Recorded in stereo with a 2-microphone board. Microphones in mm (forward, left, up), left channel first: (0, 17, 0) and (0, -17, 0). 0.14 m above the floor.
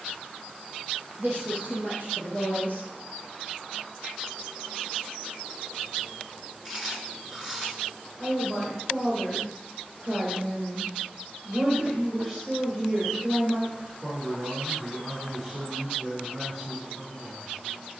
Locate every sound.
1.2 s a woman speaking: 50° right (ahead or behind), 4 m; by 2.9 s 60° right (ahead or behind), 4.5 m
6.7 s chewing: 20° right (ahead or behind), 2.5 m
8.2 s a woman speaking: 25° right (ahead or behind), 4.5 m
14.0 s a man speaking: 30° right (ahead or behind), 5.5 m